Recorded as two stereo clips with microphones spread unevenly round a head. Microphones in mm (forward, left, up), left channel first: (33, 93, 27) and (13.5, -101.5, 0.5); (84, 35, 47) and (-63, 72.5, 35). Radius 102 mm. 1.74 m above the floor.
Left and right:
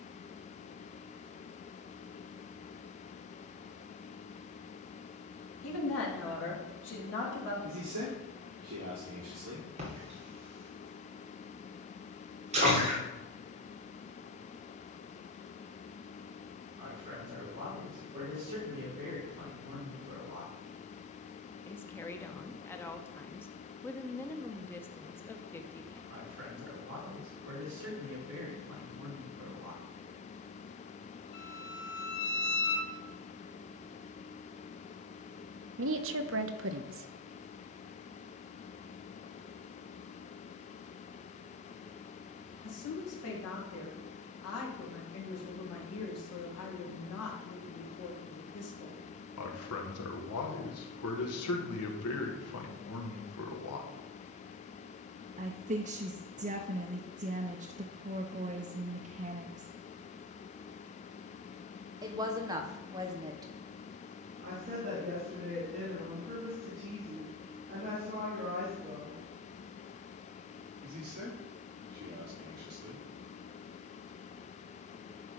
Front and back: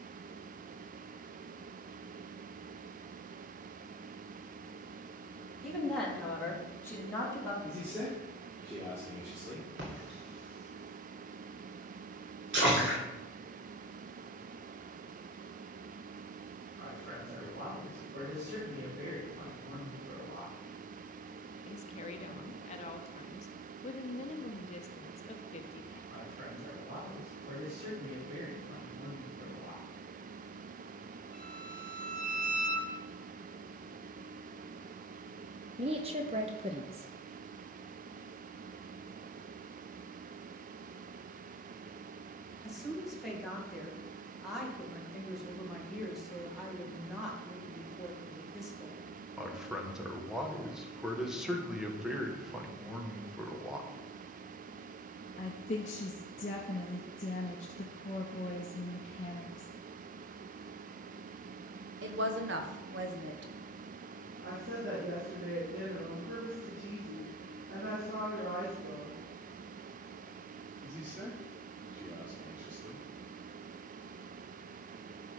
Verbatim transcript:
Even then, however, she did not give up. Is he sick? She asked anxiously. My friends are wise, for it is certainly a very fine morning for a walk. Is carried on at all times with a minimum distance of fifty My feet. friends are wise, for it is certainly a very fine morning for a walk. Miniature bread puddings. As soon as Faye got there, I put my fingers over my ears so that I would not hear the report of the pistol. My friends are wise, for it is certainly a very fine morning for a walk. I think she's definitely damaged the poor boys in the mechanics. It was enough, wasn't it? I said that yesterday at dinner on purpose to tease you, and I saw your eyes glow. Is he sick? She asked anxiously.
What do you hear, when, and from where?
5.6 s a woman speaking: 75° left, 2.5 m; by 7.5 s 55° left, 3 m
7.6 s a man speaking: 115° right, 1.9 m
9.8 s a splash: 160° right, 2.5 m
16.8 s a man speaking: 155° right, 4 m
21.6 s a woman speaking: 15° left, 0.9 m
26.1 s a man speaking: 130° right, 3.5 m
31.3 s a violin: 45° left, 3.5 m
35.8 s a woman speaking: 130° right, 0.7 m
42.6 s a woman speaking: 75° left, 2.5 m
49.4 s a man speaking: 80° left, 1.7 m
55.4 s a woman speaking: 45° right, 0.6 m
62.0 s a woman speaking: 170° right, 1.1 m
64.4 s a woman speaking: 150° right, 2.5 m
70.8 s a man speaking: 145° right, 4 m